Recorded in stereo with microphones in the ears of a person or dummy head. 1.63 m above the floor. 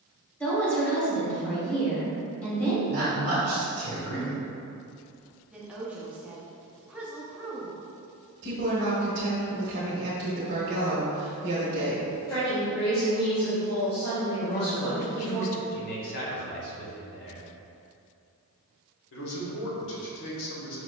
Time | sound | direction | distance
0.4 | a woman speaking | 10° left (ahead or behind) | 2.0 m
2.9 | a woman speaking | 50° right (ahead or behind) | 1.6 m
5.5 | a woman speaking | 5° right (ahead or behind) | 0.7 m
8.4 | a woman speaking | 65° right (ahead or behind) | 1.3 m
12.3 | a woman speaking | 30° left (ahead or behind) | 1.4 m
14.4 | a woman speaking | 40° left (ahead or behind) | 0.7 m
15.7 | a man speaking | 50° left (ahead or behind) | 1.5 m
19.1 | a man speaking | 75° left (ahead or behind) | 1.3 m